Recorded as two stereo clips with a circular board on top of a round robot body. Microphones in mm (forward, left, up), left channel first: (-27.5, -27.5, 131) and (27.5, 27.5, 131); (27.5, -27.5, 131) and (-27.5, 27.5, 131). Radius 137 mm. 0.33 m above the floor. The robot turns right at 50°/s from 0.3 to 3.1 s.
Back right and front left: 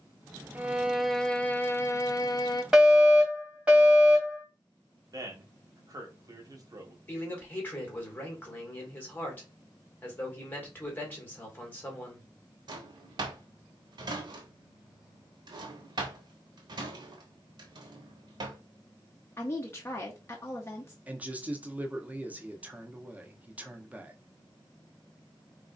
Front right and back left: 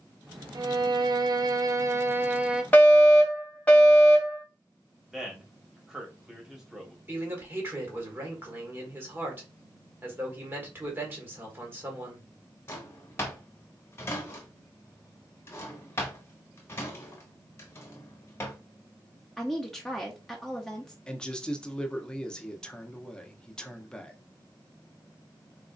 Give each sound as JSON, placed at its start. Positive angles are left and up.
{"t": 0.6, "sound": "a violin", "azimuth_deg": 110, "distance_m": 0.6}
{"t": 2.7, "sound": "a fire alarm", "azimuth_deg": -20, "distance_m": 1.8}
{"t": 5.1, "sound": "a man speaking", "azimuth_deg": 55, "distance_m": 1.4}
{"t": 7.1, "sound": "a man speaking", "azimuth_deg": 175, "distance_m": 1.8}
{"t": 12.7, "sound": "a drawer", "azimuth_deg": 15, "distance_m": 0.9}
{"t": 19.4, "sound": "a woman speaking", "azimuth_deg": -130, "distance_m": 0.9}
{"t": 21.1, "sound": "a man speaking", "azimuth_deg": 15, "distance_m": 0.9}